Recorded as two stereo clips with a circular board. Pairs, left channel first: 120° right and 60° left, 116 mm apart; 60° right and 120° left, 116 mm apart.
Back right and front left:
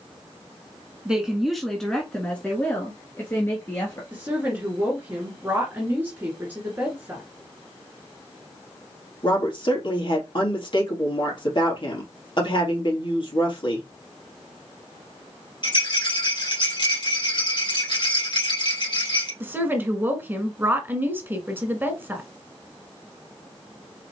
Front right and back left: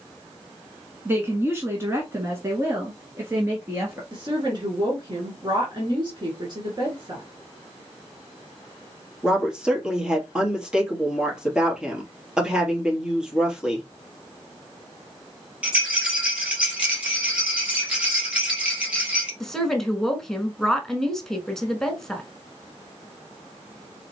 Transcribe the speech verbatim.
They can usually direct them as they will, if they make the effort. The servant who woke him brought a newspaper to the bedside. Robert certainly had unmistakable marks about him of having been used roughly. The servant who woke him brought a newspaper to the bedside.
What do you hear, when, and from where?
1.1 s a woman speaking: 125° left, 1.2 m; by 4.0 s straight behind, 2 m
4.1 s a woman speaking: 125° left, 1.9 m
9.2 s a woman speaking: 160° right, 3 m
15.6 s a rattle: 165° right, 3 m
19.4 s a woman speaking: 20° left, 1.2 m